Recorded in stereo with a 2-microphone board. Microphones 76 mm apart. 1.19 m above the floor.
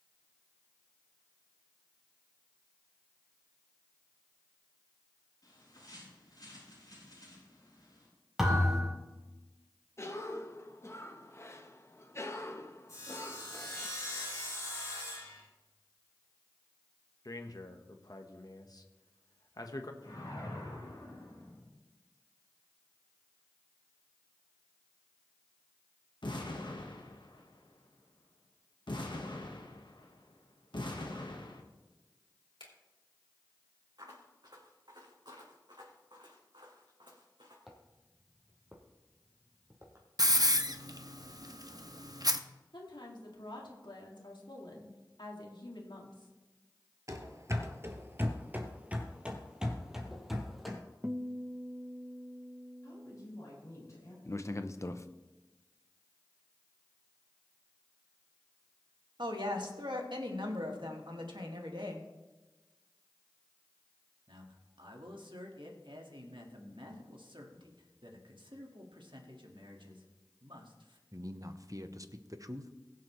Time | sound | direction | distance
5.4 | a bird | 50° left (ahead or behind) | 7 m
8.4 | a thud | 5° right (ahead or behind) | 3.5 m
10.0 | a cough | 35° left (ahead or behind) | 1.1 m
12.9 | sawing | 40° left (ahead or behind) | 6.5 m
17.2 | a man speaking | 50° left (ahead or behind) | 1.3 m
20.0 | a whoosh | 55° left (ahead or behind) | 4.5 m
26.2 | an explosion | 75° left (ahead or behind) | 1.4 m
32.6 | a finger snap | 80° left | 3 m
34.0 | footsteps | 55° right (ahead or behind) | 4 m
37.7 | footsteps | 5° right (ahead or behind) | 2.5 m
40.2 | a hiss | 50° right (ahead or behind) | 0.8 m
42.7 | a woman speaking | 70° left (ahead or behind) | 2.5 m
47.1 | running footsteps | 40° right (ahead or behind) | 1.5 m
51.0 | a guitar | 25° right (ahead or behind) | 0.6 m
52.8 | a woman speaking | 40° left (ahead or behind) | 7 m
54.2 | a man speaking | 35° left (ahead or behind) | 0.7 m
59.2 | a woman speaking | 75° right (ahead or behind) | 2 m
64.3 | a man speaking | 90° right | 1.9 m
71.1 | a man speaking | 45° right (ahead or behind) | 0.8 m